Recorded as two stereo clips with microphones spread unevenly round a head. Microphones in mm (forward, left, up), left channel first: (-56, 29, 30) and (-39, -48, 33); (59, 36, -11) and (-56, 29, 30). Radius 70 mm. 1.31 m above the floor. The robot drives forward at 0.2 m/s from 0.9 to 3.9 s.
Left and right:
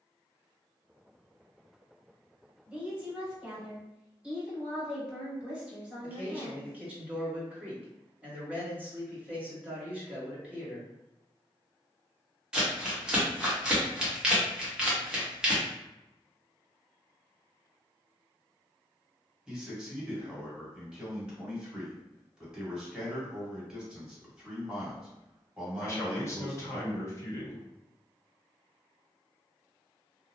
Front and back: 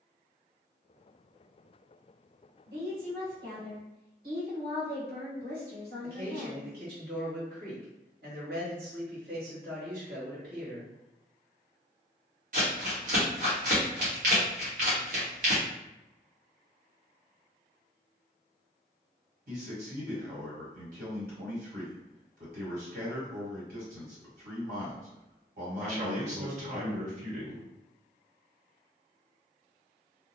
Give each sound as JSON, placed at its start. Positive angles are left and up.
{"t": 2.7, "sound": "a woman speaking", "azimuth_deg": -150, "distance_m": 1.5}
{"t": 6.0, "sound": "a man speaking", "azimuth_deg": -145, "distance_m": 1.6}
{"t": 12.5, "sound": "crumpling", "azimuth_deg": -155, "distance_m": 1.2}
{"t": 19.5, "sound": "a man speaking", "azimuth_deg": -160, "distance_m": 1.8}
{"t": 25.8, "sound": "a man speaking", "azimuth_deg": 155, "distance_m": 1.2}